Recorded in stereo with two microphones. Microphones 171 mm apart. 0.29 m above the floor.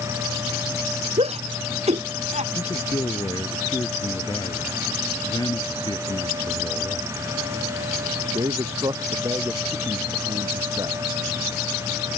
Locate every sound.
1.2 s a shout: 40° right (ahead or behind); by 2.5 s 45° right (ahead or behind)
2.5 s a man speaking: 25° left (ahead or behind)
8.3 s a man speaking: 25° right (ahead or behind)